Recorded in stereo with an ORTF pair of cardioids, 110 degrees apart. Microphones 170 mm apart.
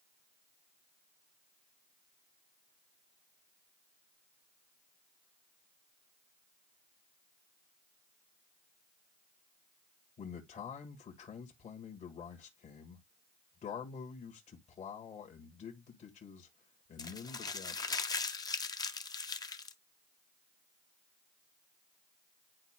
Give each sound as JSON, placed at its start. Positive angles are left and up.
{"t": 10.2, "sound": "a man speaking", "azimuth_deg": 45, "distance_m": 1.9}
{"t": 17.0, "sound": "crumpling", "azimuth_deg": 25, "distance_m": 1.0}